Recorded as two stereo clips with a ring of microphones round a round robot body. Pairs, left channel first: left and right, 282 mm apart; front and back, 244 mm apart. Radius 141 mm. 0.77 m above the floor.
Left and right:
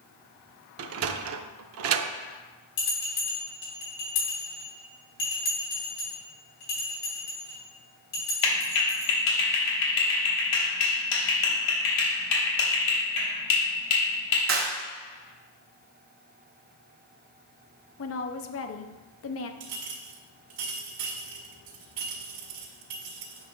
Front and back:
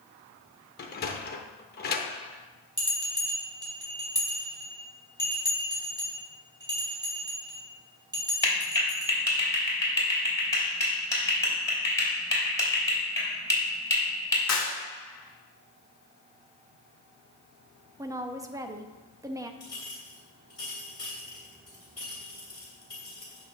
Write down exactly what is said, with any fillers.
When all was ready, the man...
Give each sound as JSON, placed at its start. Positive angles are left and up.
{"t": 0.8, "sound": "a sliding door", "azimuth_deg": -55, "distance_m": 0.5}
{"t": 2.8, "sound": "a bell", "azimuth_deg": 105, "distance_m": 4.0}
{"t": 8.4, "sound": "a clap", "azimuth_deg": 80, "distance_m": 3.5}
{"t": 14.5, "sound": "a clap", "azimuth_deg": -30, "distance_m": 1.6}
{"t": 18.0, "sound": "a woman speaking", "azimuth_deg": 105, "distance_m": 0.7}
{"t": 19.6, "sound": "a clink", "azimuth_deg": -75, "distance_m": 1.4}